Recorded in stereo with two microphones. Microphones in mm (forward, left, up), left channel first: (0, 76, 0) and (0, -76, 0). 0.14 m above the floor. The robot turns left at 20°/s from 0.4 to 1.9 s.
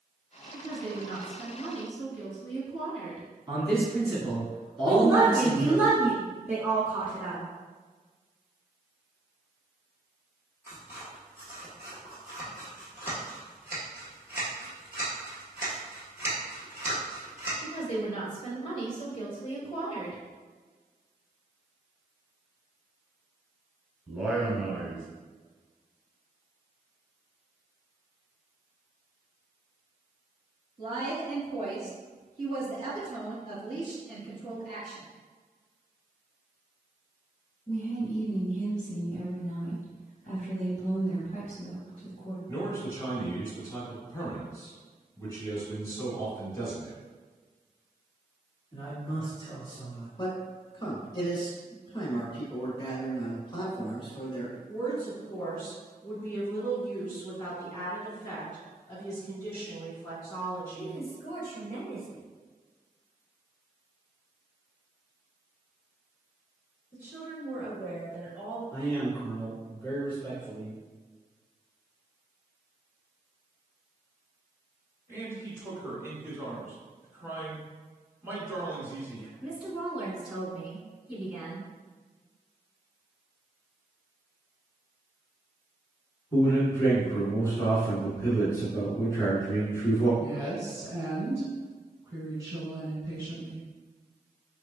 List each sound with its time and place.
0.5 s a woman speaking: 35° right (ahead or behind), 1.3 m
3.5 s a man speaking: 25° right (ahead or behind), 1.9 m
4.8 s a woman speaking: 10° right (ahead or behind), 1.0 m
10.7 s scissors: 15° right (ahead or behind), 1.5 m
17.6 s a woman speaking: 35° left (ahead or behind), 1.7 m
24.1 s a man speaking: 5° right (ahead or behind), 1.1 m
30.8 s a woman speaking: 30° right (ahead or behind), 1.9 m
37.7 s a woman speaking: 40° left (ahead or behind), 1.8 m
42.5 s a man speaking: 20° left (ahead or behind), 1.3 m
48.7 s a man speaking: 25° left (ahead or behind), 1.4 m
50.2 s a man speaking: 30° left (ahead or behind), 1.1 m
54.7 s a woman speaking: 15° left (ahead or behind), 1.7 m
60.8 s a woman speaking: 20° left (ahead or behind), 2.0 m
66.9 s a woman speaking: 10° right (ahead or behind), 1.6 m
68.7 s a man speaking: 10° left (ahead or behind), 2.0 m
75.1 s a man speaking: 15° right (ahead or behind), 1.1 m
79.4 s a woman speaking: 5° right (ahead or behind), 1.4 m
86.3 s a man speaking: 20° left (ahead or behind), 1.1 m
90.2 s a woman speaking: 20° right (ahead or behind), 1.2 m